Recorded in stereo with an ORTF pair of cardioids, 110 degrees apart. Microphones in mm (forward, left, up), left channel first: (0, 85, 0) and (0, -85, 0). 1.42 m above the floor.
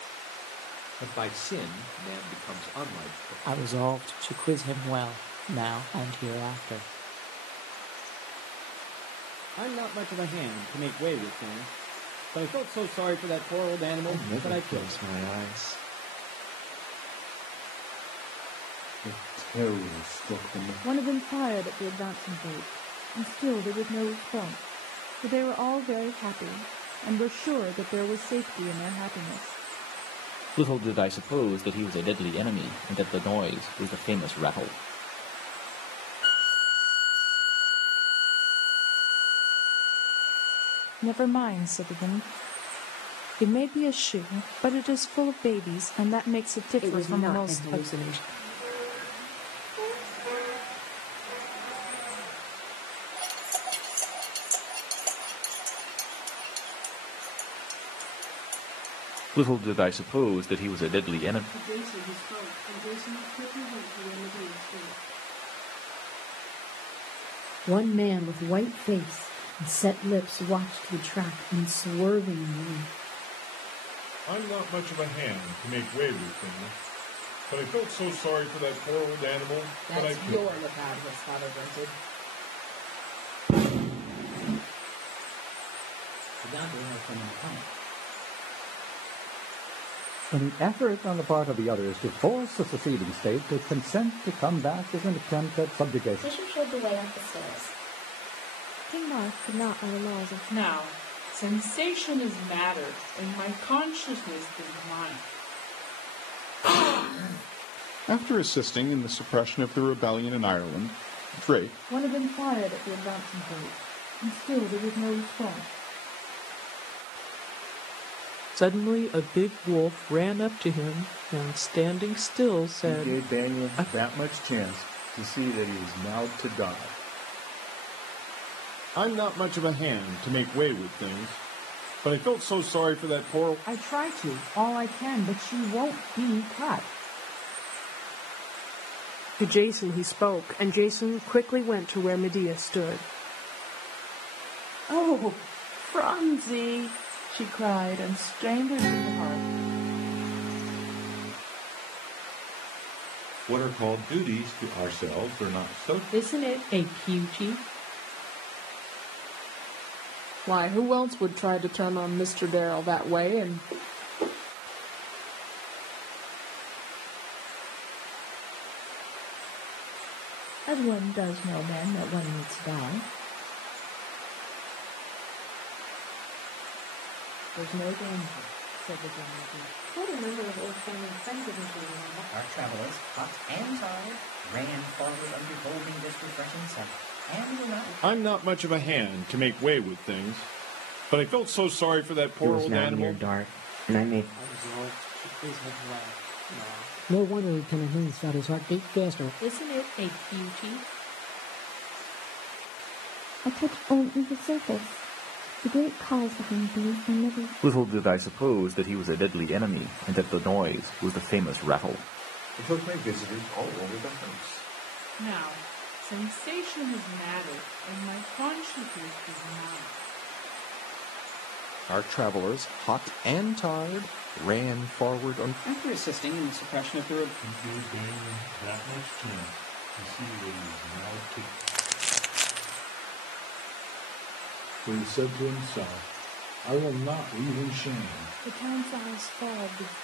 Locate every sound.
1.0 s a man speaking: 60° left, 2 m; by 3.4 s 20° right, 2.5 m
3.5 s a woman speaking: 35° right, 0.8 m
9.6 s a man speaking: 50° right, 0.8 m
14.1 s a man speaking: 35° right, 1.7 m
19.0 s a man speaking: 35° left, 1.8 m
20.8 s a woman speaking: 10° left, 0.6 m
25.2 s a woman speaking: 60° right, 0.7 m
30.6 s a man speaking: 35° left, 1.0 m
36.2 s a violin: 55° left, 1.8 m
41.0 s a woman speaking: 45° left, 0.6 m
46.8 s a woman speaking: 65° left, 1.4 m
48.3 s a squeak: 60° right, 2.5 m
53.2 s cutlery clinking: 25° right, 2.0 m
59.4 s a man speaking: 5° left, 0.8 m
61.5 s a woman speaking: 20° right, 5 m
67.7 s a woman speaking: 10° left, 1.0 m
74.3 s a man speaking: 55° left, 1.9 m
79.9 s a woman speaking: 70° right, 2.0 m
83.5 s an explosion: 40° right, 1.0 m
86.4 s a man speaking: 60° right, 1.7 m
90.3 s a man speaking: 15° right, 0.8 m
96.2 s a woman speaking: 30° left, 4 m
98.9 s a woman speaking: 55° left, 0.9 m
100.5 s a woman speaking: 35° left, 3 m
106.6 s a gasp: 65° left, 0.9 m
108.1 s a man speaking: 30° left, 0.8 m
111.9 s a woman speaking: 10° left, 2.5 m
118.6 s a woman speaking: straight ahead, 0.5 m
122.8 s a man speaking: 20° right, 1.5 m
129.0 s a man speaking: 25° right, 1.1 m
133.7 s a woman speaking: 5° left, 1.4 m
139.4 s a woman speaking: 15° left, 0.5 m
144.9 s a woman speaking: 10° right, 2 m
148.8 s a guitar: 70° right, 1.7 m
153.5 s a man speaking: 55° right, 1.8 m
156.1 s a woman speaking: 5° left, 1.5 m
160.5 s a woman speaking: 25° right, 1.1 m
163.7 s dishes clattering: 35° right, 3.5 m
170.7 s a woman speaking: 50° left, 1.1 m
177.6 s a woman speaking: 50° left, 1.4 m
179.9 s a woman speaking: 5° left, 3 m
182.3 s a man speaking: 65° right, 3 m
188.0 s a man speaking: 50° right, 1.0 m
192.4 s a man speaking: 55° right, 1.2 m
194.3 s a woman speaking: 25° right, 3 m
197.1 s a man speaking: 25° left, 0.6 m
199.4 s a woman speaking: 55° left, 1.2 m
203.4 s a woman speaking: 5° left, 0.8 m
207.6 s a man speaking: 15° right, 0.9 m
212.6 s a man speaking: 10° right, 4 m
215.2 s a woman speaking: 55° right, 2.5 m
221.9 s a man speaking: 30° left, 0.6 m
225.7 s a man speaking: 40° left, 2.0 m
227.4 s a man speaking: 35° right, 3.5 m
231.6 s crumpling: straight ahead, 0.6 m
234.9 s a man speaking: 30° right, 3 m
238.4 s a woman speaking: 50° right, 1.4 m